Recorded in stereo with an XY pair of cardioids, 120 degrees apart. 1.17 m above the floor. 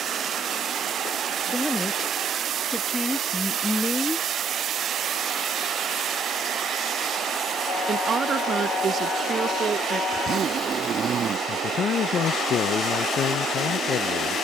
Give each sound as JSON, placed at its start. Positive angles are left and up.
{"t": 1.5, "sound": "a woman speaking", "azimuth_deg": 15}
{"t": 7.9, "sound": "a woman speaking", "azimuth_deg": -40}
{"t": 10.1, "sound": "a zipper", "azimuth_deg": -45}
{"t": 11.5, "sound": "a man speaking", "azimuth_deg": 55}